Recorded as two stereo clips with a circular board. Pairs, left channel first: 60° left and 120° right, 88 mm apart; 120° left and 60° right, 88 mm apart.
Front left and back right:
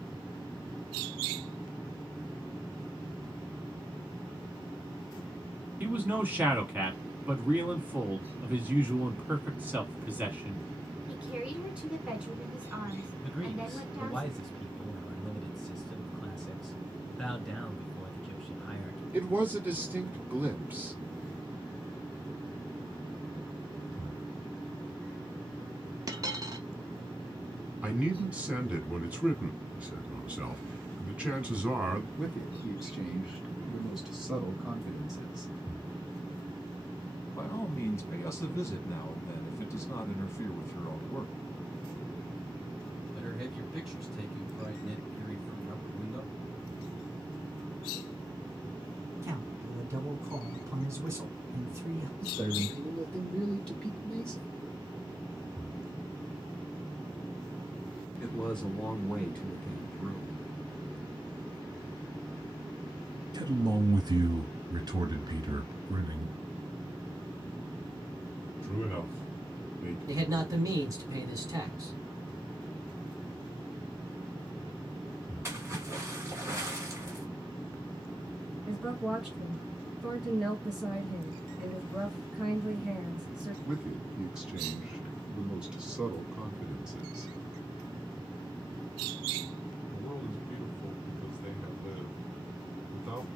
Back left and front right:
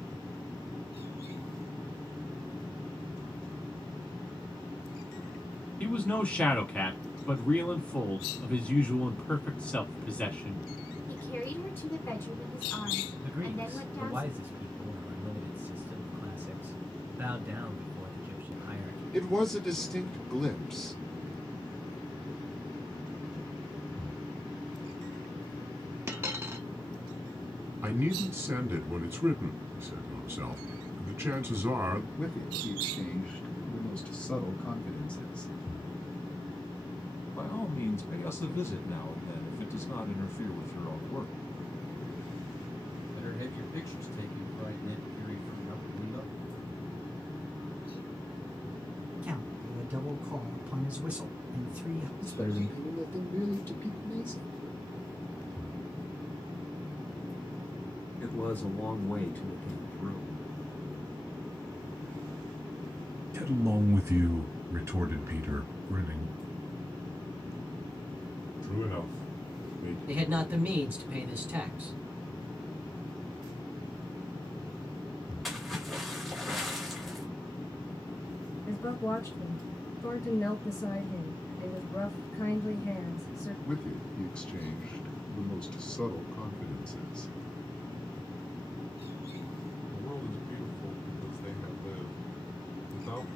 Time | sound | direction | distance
5.8 | a man speaking | 175° right | 1.2 m
11.1 | a woman speaking | 170° left | 1.5 m
13.2 | a man speaking | 25° right | 1.8 m
19.1 | a man speaking | 160° right | 1.2 m
26.1 | a dropped coin | 105° right | 0.8 m
27.8 | a man speaking | 65° right | 1.1 m
32.2 | a man speaking | 165° left | 1.0 m
37.4 | a man speaking | 85° left | 1.2 m
43.1 | a man speaking | 150° left | 2 m
49.2 | a man speaking | 115° right | 1.9 m
52.2 | a man speaking | 125° left | 1.6 m
58.2 | a man speaking | 125° left | 1.1 m
63.3 | a man speaking | 110° right | 1.6 m
68.6 | a man speaking | 120° left | 1.7 m
70.1 | a man speaking | 120° right | 1.4 m
75.5 | a splash | 150° right | 1.7 m
78.7 | a woman speaking | 160° left | 2 m
83.7 | a man speaking | straight behind | 1.2 m
89.9 | a man speaking | 170° left | 1.7 m